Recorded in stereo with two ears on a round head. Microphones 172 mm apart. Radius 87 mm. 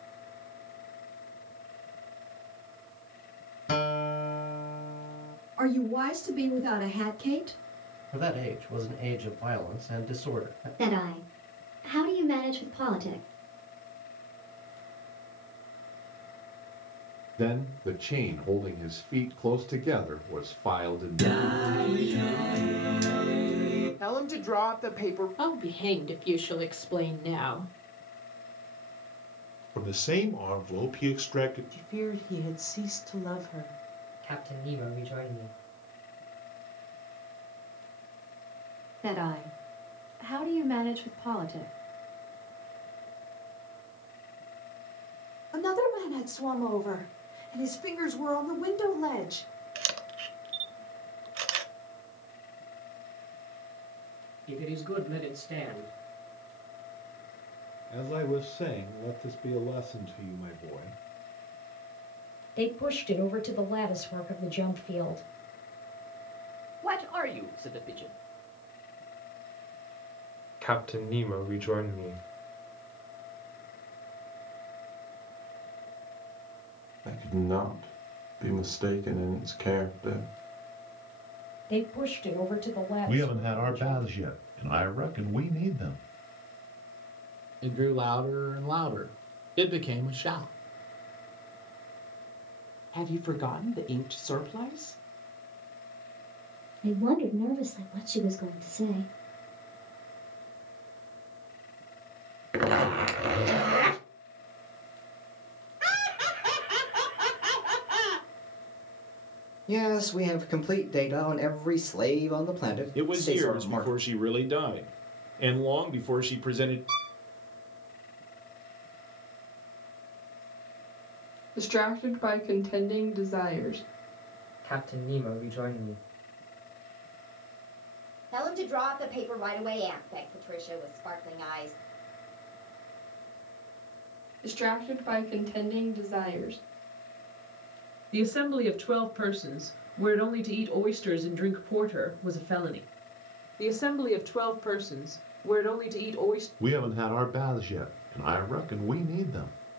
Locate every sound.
3.7 s a guitar: 40° left (ahead or behind), 0.7 m
5.6 s a woman speaking: 45° right (ahead or behind), 3 m
8.1 s a man speaking: 40° right (ahead or behind), 3 m
10.8 s a woman speaking: 45° right (ahead or behind), 1.2 m
17.4 s a man speaking: 25° right (ahead or behind), 0.8 m
21.2 s singing: 65° right (ahead or behind), 1.0 m
24.0 s a woman speaking: 15° left (ahead or behind), 0.7 m
25.4 s a woman speaking: 25° left (ahead or behind), 1.1 m
29.8 s a man speaking: 40° left (ahead or behind), 1.1 m
31.7 s a woman speaking: 20° left (ahead or behind), 1.1 m
34.2 s a man speaking: 35° right (ahead or behind), 3 m
39.0 s a woman speaking: 10° right (ahead or behind), 1.2 m
45.5 s a woman speaking: 20° left (ahead or behind), 1.2 m
49.8 s a camera shutter: 75° right (ahead or behind), 0.6 m
54.5 s a man speaking: 55° right (ahead or behind), 2.5 m
57.9 s a man speaking: 35° left (ahead or behind), 1.0 m
62.6 s a woman speaking: 55° left (ahead or behind), 1.7 m
66.8 s a man speaking: 10° right (ahead or behind), 0.9 m
70.6 s a man speaking: 5° left (ahead or behind), 1.0 m
77.0 s a man speaking: 20° right (ahead or behind), 1.5 m
81.7 s a woman speaking: 35° left (ahead or behind), 1.9 m
83.1 s a man speaking: 35° right (ahead or behind), 1.7 m
87.6 s a man speaking: 25° right (ahead or behind), 0.9 m
92.9 s a woman speaking: 25° left (ahead or behind), 0.8 m
96.8 s a woman speaking: 45° right (ahead or behind), 1.4 m
102.5 s a zipper: 55° right (ahead or behind), 1.1 m
105.8 s laughter: 40° right (ahead or behind), 3 m
109.7 s a man speaking: 25° left (ahead or behind), 1.2 m
113.0 s a man speaking: 25° right (ahead or behind), 0.8 m
116.9 s a violin: 25° right (ahead or behind), 0.8 m
121.6 s a woman speaking: 20° left (ahead or behind), 1.8 m
124.6 s a man speaking: 15° left (ahead or behind), 1.8 m
128.3 s a woman speaking: 25° right (ahead or behind), 1.5 m
134.4 s a woman speaking: 30° right (ahead or behind), 2.5 m
138.1 s a woman speaking: 65° right (ahead or behind), 1.9 m
143.6 s a woman speaking: 20° left (ahead or behind), 0.8 m
146.6 s a man speaking: 25° right (ahead or behind), 0.9 m